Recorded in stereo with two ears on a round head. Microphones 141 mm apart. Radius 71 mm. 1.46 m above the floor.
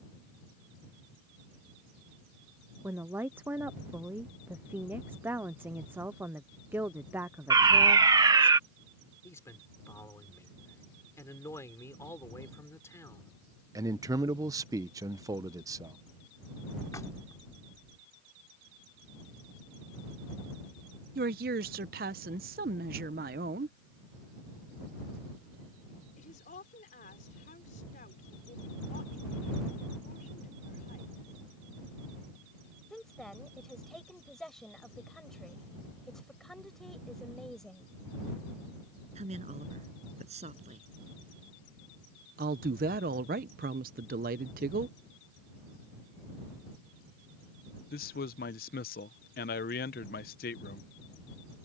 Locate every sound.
2.8 s a woman speaking: 15° right (ahead or behind)
7.5 s a fire alarm: 25° right (ahead or behind)
9.2 s a man speaking: 15° left (ahead or behind)
13.8 s a man speaking: 20° right (ahead or behind)
16.9 s knocking: 20° left (ahead or behind)
21.1 s a woman speaking: 60° right (ahead or behind)
26.2 s a woman speaking: 50° left (ahead or behind)
32.9 s a woman speaking: centre (ahead or behind)
39.1 s a woman speaking: 45° right (ahead or behind)
42.4 s a woman speaking: 55° right (ahead or behind)
47.9 s a man speaking: 60° left (ahead or behind)